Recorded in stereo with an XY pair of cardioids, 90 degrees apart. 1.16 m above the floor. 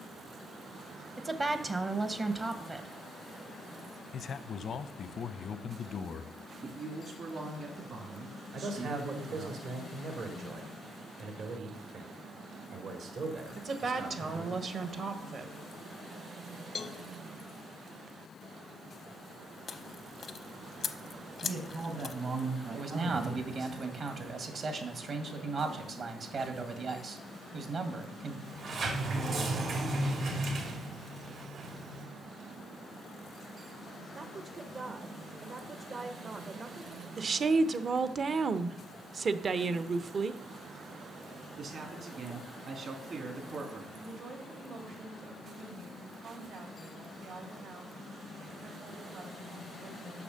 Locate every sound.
1.2 s a woman speaking: 30° right, 0.8 m
4.1 s a man speaking: 60° left, 0.7 m
6.6 s a woman speaking: 50° right, 2 m
8.5 s a man speaking: 70° right, 2.5 m
13.6 s a woman speaking: 55° right, 1.4 m
16.8 s a cowbell: 40° left, 0.6 m
19.7 s chewing: 55° left, 0.6 m
21.4 s a man speaking: 50° right, 1.5 m
22.7 s a man speaking: 55° right, 1.9 m
28.4 s a sliding door: 65° right, 2.5 m
34.1 s a woman speaking: 40° right, 0.8 m
37.2 s a woman speaking: 45° right, 0.7 m
41.6 s a man speaking: 55° right, 2.5 m
44.0 s a woman speaking: 70° right, 3.5 m